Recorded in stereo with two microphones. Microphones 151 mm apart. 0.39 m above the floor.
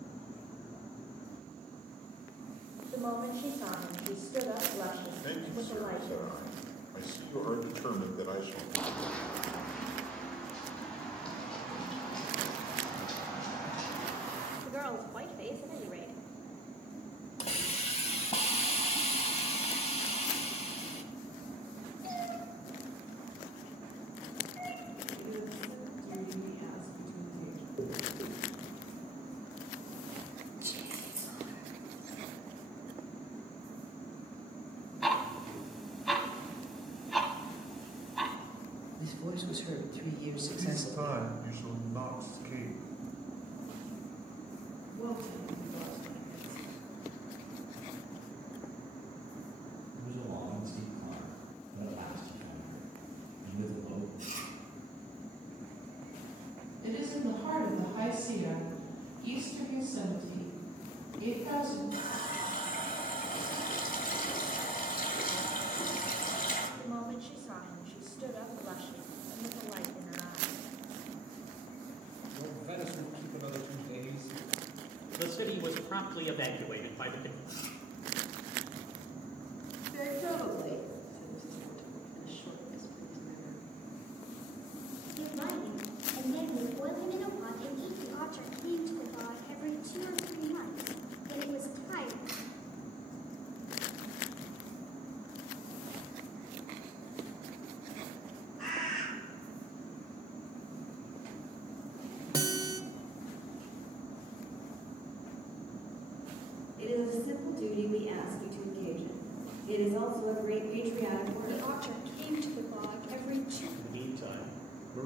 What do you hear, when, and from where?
2.9 s a woman speaking: 20° right (ahead or behind), 1.2 m
5.2 s a man speaking: 30° left (ahead or behind), 1.2 m
8.8 s running footsteps: 10° left (ahead or behind), 0.5 m; by 14.6 s 5° left (ahead or behind), 6.5 m
14.7 s a woman speaking: 10° right (ahead or behind), 0.8 m
17.4 s a hiss: 40° left (ahead or behind), 0.7 m
22.0 s a cat meowing: 65° right (ahead or behind), 2.5 m
25.1 s a woman speaking: 40° right (ahead or behind), 3.5 m
27.8 s a dropped coin: 45° right (ahead or behind), 4 m
30.6 s whispering: 15° right (ahead or behind), 1.4 m
35.0 s ticking: centre (ahead or behind), 1.0 m
39.0 s a man speaking: 30° right (ahead or behind), 1.8 m
40.6 s a man speaking: 15° right (ahead or behind), 1.5 m
44.9 s a woman speaking: 10° left (ahead or behind), 4 m
50.0 s a man speaking: 65° right (ahead or behind), 3 m
54.2 s chewing: 55° right (ahead or behind), 3 m
56.8 s a woman speaking: 30° right (ahead or behind), 4 m
61.9 s a running tap: 65° left (ahead or behind), 1.3 m
66.8 s a woman speaking: 5° right (ahead or behind), 1.7 m
72.4 s a man speaking: 45° right (ahead or behind), 2 m
75.2 s a man speaking: 20° left (ahead or behind), 1.1 m
77.5 s chewing: 25° left (ahead or behind), 1.2 m
79.9 s a woman speaking: 10° left (ahead or behind), 2.5 m
85.2 s a woman speaking: 5° right (ahead or behind), 4.5 m
88.0 s a woman speaking: 20° left (ahead or behind), 1.0 m
92.3 s a camera shutter: 5° right (ahead or behind), 2 m
98.6 s a bird: centre (ahead or behind), 3.5 m
102.3 s a guitar: 25° right (ahead or behind), 0.8 m
106.8 s a woman speaking: 45° right (ahead or behind), 4 m
111.5 s a woman speaking: 45° right (ahead or behind), 1.6 m
113.8 s a man speaking: 35° right (ahead or behind), 1.2 m